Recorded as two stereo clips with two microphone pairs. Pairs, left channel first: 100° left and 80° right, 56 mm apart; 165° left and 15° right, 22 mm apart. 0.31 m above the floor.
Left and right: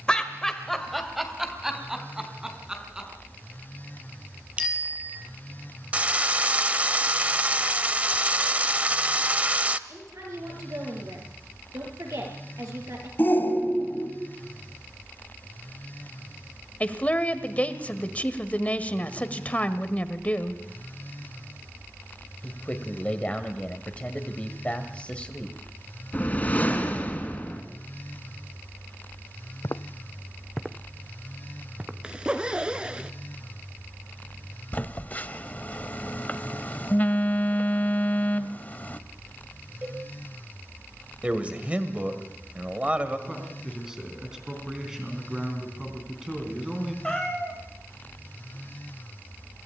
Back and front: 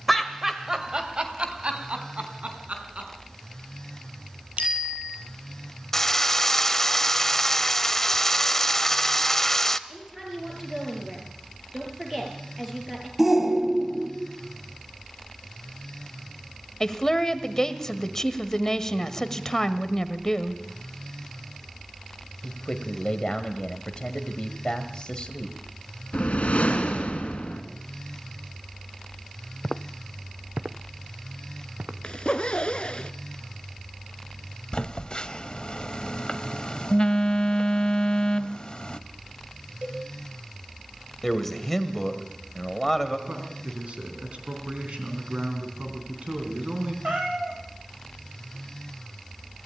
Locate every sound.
0.1 s laughter: 100° left, 1.5 m; by 3.1 s 5° right, 4.5 m
4.6 s a bicycle bell: 15° right, 5.5 m
5.9 s a drill: 135° right, 0.6 m
9.9 s a woman speaking: 85° right, 5.5 m
13.2 s a shout: 60° left, 2.5 m
16.8 s a woman speaking: 125° left, 1.4 m
22.4 s a man speaking: 145° left, 1.3 m
26.1 s a whoosh: 160° left, 2.5 m
29.6 s footsteps: 100° left, 0.6 m; by 31.9 s 5° right, 1.8 m
32.0 s a zipper: 155° right, 0.7 m
34.7 s a phone buzzing: 145° left, 0.7 m
39.8 s a cowbell: 20° right, 7.5 m
41.2 s a man speaking: 125° right, 1.8 m
43.3 s a man speaking: straight ahead, 3.5 m
47.0 s a cat meowing: 20° left, 5.5 m